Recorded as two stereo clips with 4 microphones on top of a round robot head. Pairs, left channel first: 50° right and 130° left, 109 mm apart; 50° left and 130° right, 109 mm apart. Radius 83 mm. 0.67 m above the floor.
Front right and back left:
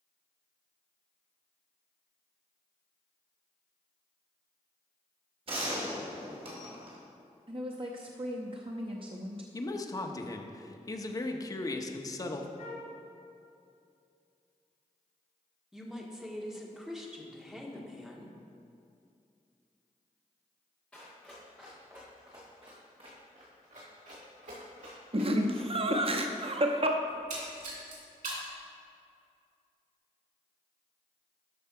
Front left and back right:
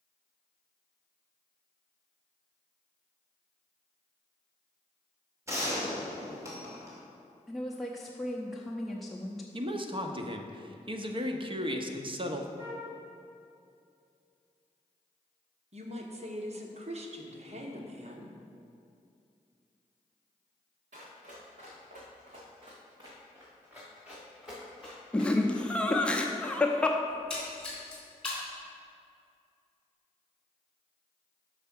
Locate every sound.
5.5 s a gunshot: 165° left, 2.5 m
7.5 s a woman speaking: 140° left, 0.8 m
9.5 s a man speaking: 100° right, 0.9 m
12.6 s a flute: 75° right, 2 m
15.7 s a woman speaking: 140° right, 1.4 m
20.9 s running footsteps: 130° right, 3.5 m; by 26.1 s 125° left, 6 m
25.1 s laughter: 125° left, 0.8 m
27.1 s a splash: 130° left, 3 m